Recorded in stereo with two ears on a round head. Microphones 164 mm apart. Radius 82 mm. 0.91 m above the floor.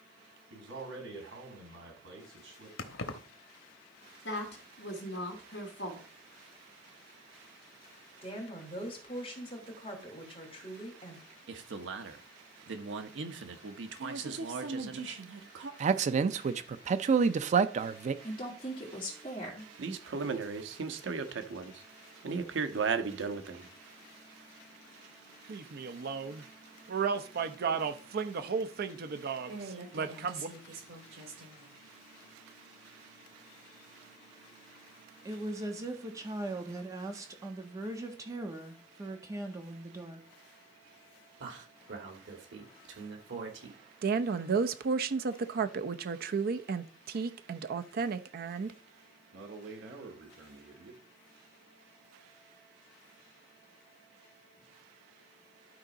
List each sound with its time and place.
0.5 s a man speaking: 80° right, 5 m
2.8 s keys jangling: 75° left (ahead or behind), 0.9 m
4.2 s a woman speaking: 65° left (ahead or behind), 2 m
8.2 s a woman speaking: 30° left (ahead or behind), 2.5 m
11.5 s a man speaking: 70° right (ahead or behind), 1.3 m
14.0 s a woman speaking: 75° right (ahead or behind), 2.0 m
15.8 s a man speaking: 40° right (ahead or behind), 0.6 m
18.2 s a woman speaking: 30° left (ahead or behind), 2.5 m
19.8 s a man speaking: 70° right (ahead or behind), 1.2 m
25.5 s a man speaking: 55° right (ahead or behind), 1.0 m
29.5 s a woman speaking: 80° right, 4.5 m
35.2 s a woman speaking: 15° right (ahead or behind), 1.6 m
41.4 s a man speaking: 70° right (ahead or behind), 2.5 m
44.0 s a woman speaking: 55° right (ahead or behind), 0.8 m
49.3 s a man speaking: 70° right (ahead or behind), 2.0 m